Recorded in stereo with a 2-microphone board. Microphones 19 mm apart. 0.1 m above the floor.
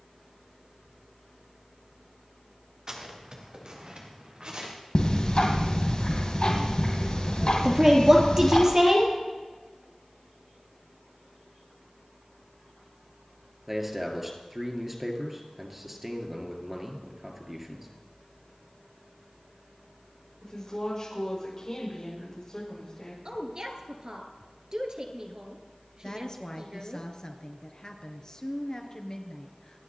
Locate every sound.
2.9 s footsteps: 30° right (ahead or behind), 2.5 m; by 4.7 s 50° right (ahead or behind), 4 m
5.0 s ticking: 55° left (ahead or behind), 2.5 m
7.7 s a woman speaking: 25° right (ahead or behind), 3 m
13.7 s a man speaking: 15° right (ahead or behind), 1.8 m
20.4 s a woman speaking: 30° left (ahead or behind), 7 m
23.2 s a woman speaking: 40° right (ahead or behind), 1.4 m
26.0 s a woman speaking: 35° left (ahead or behind), 1.3 m